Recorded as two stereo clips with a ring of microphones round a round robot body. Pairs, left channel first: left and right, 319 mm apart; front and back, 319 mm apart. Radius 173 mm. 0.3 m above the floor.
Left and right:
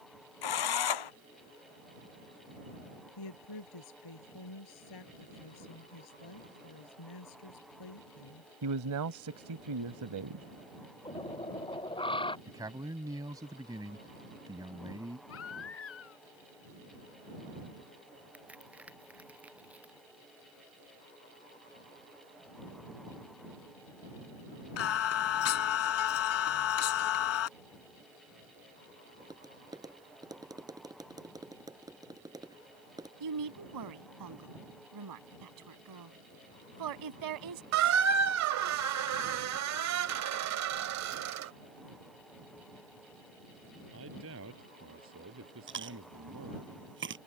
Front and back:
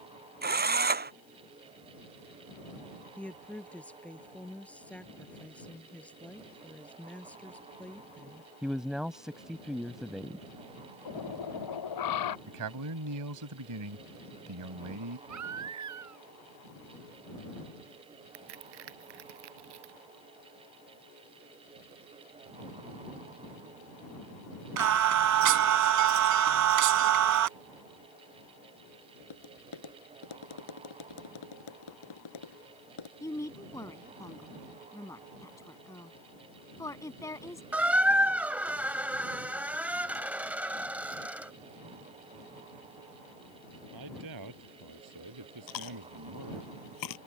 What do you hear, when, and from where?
0.4 s a drill: 120° left
3.2 s a woman speaking: 85° left
8.6 s a man speaking: 90° right
11.1 s a bird: 15° left
12.5 s a man speaking: 170° right
15.3 s a baby crying: 145° left
18.3 s a crack: 175° right
24.8 s singing: 140° left
29.2 s tapping: 10° right
33.2 s a woman speaking: 80° right
37.7 s a squeak: 95° right
43.9 s a man speaking: 145° right
45.7 s chewing: 35° right